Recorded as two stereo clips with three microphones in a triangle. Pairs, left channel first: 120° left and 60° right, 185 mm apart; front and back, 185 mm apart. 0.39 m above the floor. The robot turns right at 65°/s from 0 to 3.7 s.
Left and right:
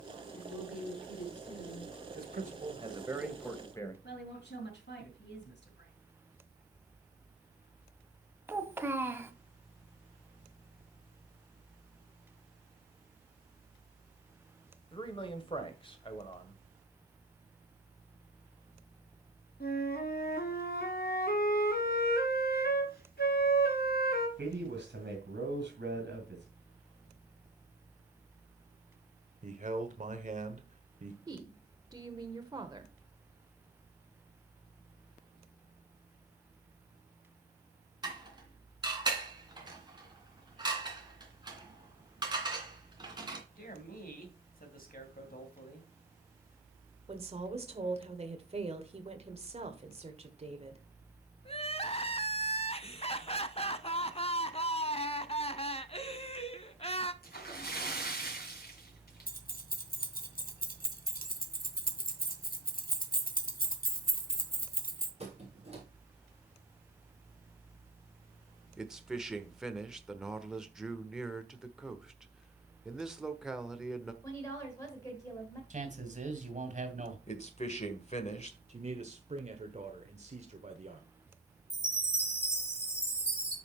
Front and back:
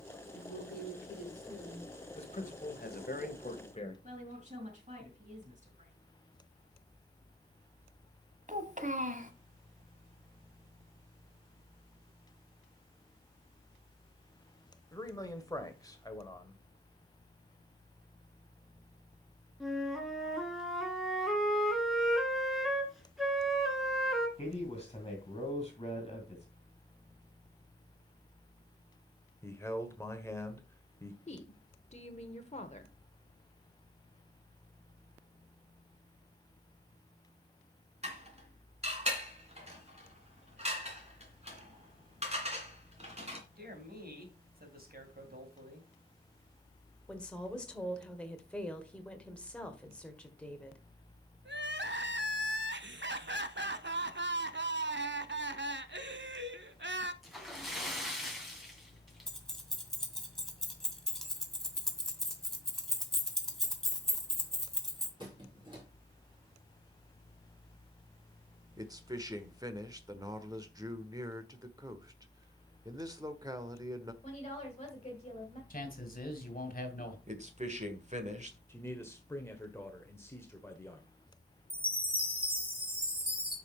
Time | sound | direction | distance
0.3 | a woman speaking | straight ahead | 4.5 m
2.1 | a man speaking | 50° right | 1.7 m
4.0 | a woman speaking | 135° left | 5 m
8.5 | a child speaking | 140° right | 1.3 m
14.9 | a man speaking | 65° left | 1.5 m
19.6 | a flute | 90° left | 1.6 m
24.4 | a man speaking | 65° right | 3 m
29.4 | a man speaking | 70° right | 1.3 m
31.3 | a woman speaking | 5° right | 1.2 m
38.0 | dishes clattering | 125° right | 2.5 m
43.6 | a man speaking | 150° left | 2.5 m
47.1 | a woman speaking | 80° right | 1.6 m
51.5 | crying | straight behind | 0.7 m
57.2 | a splash | 90° left | 2.5 m
59.3 | keys jangling | 90° left | 1.8 m
65.2 | a squeak | 115° right | 5.5 m
68.8 | a man speaking | 145° right | 1.2 m
74.2 | a woman speaking | 50° left | 2.5 m
75.7 | a man speaking | 25° right | 2 m
77.3 | a man speaking | 150° left | 1.7 m
78.7 | a man speaking | 70° right | 1.3 m
81.7 | a chime | 145° left | 3 m